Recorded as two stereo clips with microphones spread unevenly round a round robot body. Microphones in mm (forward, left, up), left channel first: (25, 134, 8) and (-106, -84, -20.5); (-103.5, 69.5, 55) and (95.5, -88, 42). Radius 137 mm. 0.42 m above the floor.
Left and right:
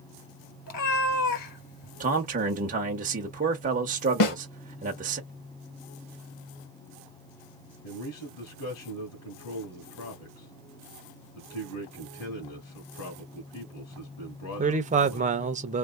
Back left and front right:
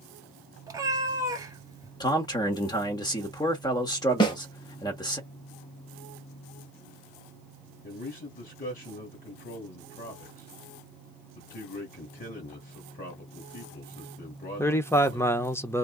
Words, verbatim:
Tom turned in time to see the poor fellow's struggles, and at the same... In recent discussion of the control of the tropics, the two great contentedness of tropical peoples has been brought... thirty-five miles above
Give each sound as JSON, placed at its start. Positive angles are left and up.
{"t": 0.7, "sound": "a cat meowing", "azimuth_deg": 40, "distance_m": 1.6}
{"t": 2.0, "sound": "a man speaking", "azimuth_deg": -150, "distance_m": 1.3}
{"t": 4.2, "sound": "a snare drum", "azimuth_deg": 65, "distance_m": 1.4}
{"t": 7.8, "sound": "a man speaking", "azimuth_deg": 85, "distance_m": 1.9}
{"t": 14.6, "sound": "a man speaking", "azimuth_deg": -140, "distance_m": 0.8}